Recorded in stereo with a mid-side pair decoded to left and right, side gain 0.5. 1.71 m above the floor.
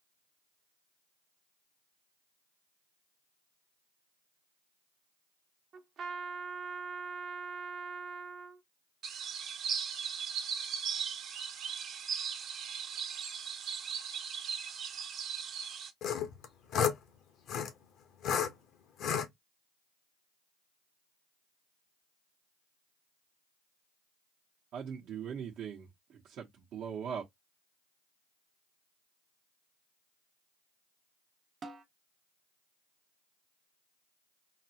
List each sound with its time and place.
5.7 s a trumpet: 55° right, 1.0 m
9.0 s a bird: 65° right, 1.2 m
16.0 s sawing: 65° left, 1.0 m
24.7 s a man speaking: 65° right, 1.0 m
31.6 s a snare drum: 40° right, 1.3 m